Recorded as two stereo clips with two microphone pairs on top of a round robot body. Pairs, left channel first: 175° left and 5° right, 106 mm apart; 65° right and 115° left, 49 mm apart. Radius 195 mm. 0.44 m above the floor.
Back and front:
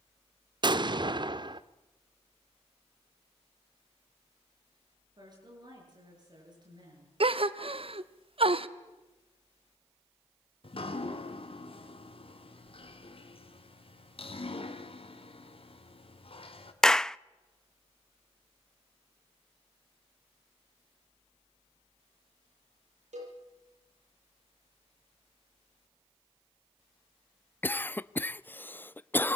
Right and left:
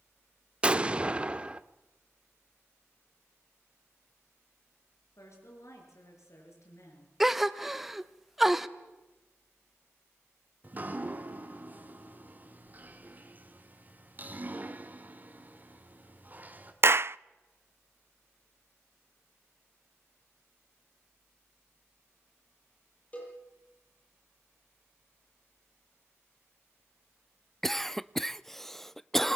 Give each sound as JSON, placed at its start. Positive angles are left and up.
{"t": 0.6, "sound": "an explosion", "azimuth_deg": 45, "distance_m": 1.0}
{"t": 5.2, "sound": "a woman speaking", "azimuth_deg": -55, "distance_m": 8.5}
{"t": 7.2, "sound": "a gasp", "azimuth_deg": 25, "distance_m": 1.1}
{"t": 10.6, "sound": "dripping", "azimuth_deg": 165, "distance_m": 3.0}
{"t": 16.8, "sound": "a clap", "azimuth_deg": 105, "distance_m": 0.6}
{"t": 23.1, "sound": "a cowbell", "azimuth_deg": -5, "distance_m": 8.0}
{"t": 27.6, "sound": "a cough", "azimuth_deg": -135, "distance_m": 0.8}